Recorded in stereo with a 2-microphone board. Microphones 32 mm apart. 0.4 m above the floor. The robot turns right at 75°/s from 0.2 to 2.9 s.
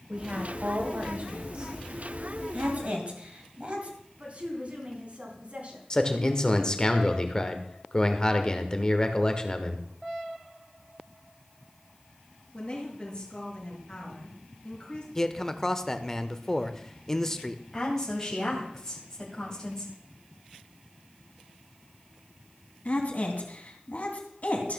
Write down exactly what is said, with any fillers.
We have all our instruments. That's it. That's... But soon resuming his self-possession. Such an insolent scoundrel, he cried, growing hot again at the mere recollection of him. When they had been scalding an hour, increased... He had come across that man before, in the street. And so she acts, said Constance. That's it. That's it.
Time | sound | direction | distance
0.1 | a woman speaking | 140° right | 3 m
2.5 | a woman speaking | 60° right (ahead or behind) | 2.5 m
4.2 | a woman speaking | 45° right (ahead or behind) | 3.5 m
5.9 | a man speaking | 25° left (ahead or behind) | 1.3 m
12.5 | a woman speaking | 30° left (ahead or behind) | 5.5 m
15.2 | a man speaking | 15° left (ahead or behind) | 0.8 m
17.7 | a woman speaking | 20° left (ahead or behind) | 2.5 m
22.9 | a woman speaking | 55° left (ahead or behind) | 3 m